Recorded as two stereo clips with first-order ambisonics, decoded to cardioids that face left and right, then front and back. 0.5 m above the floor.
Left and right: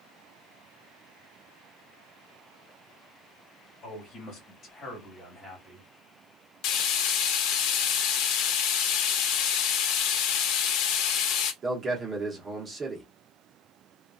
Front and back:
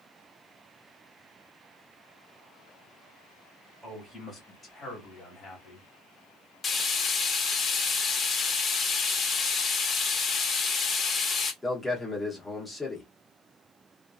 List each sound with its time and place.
3.8 s a man speaking: 95° left, 1.7 m; by 5.9 s 15° left, 1.5 m
6.6 s frying: 70° left, 0.6 m
11.6 s a man speaking: 85° right, 0.9 m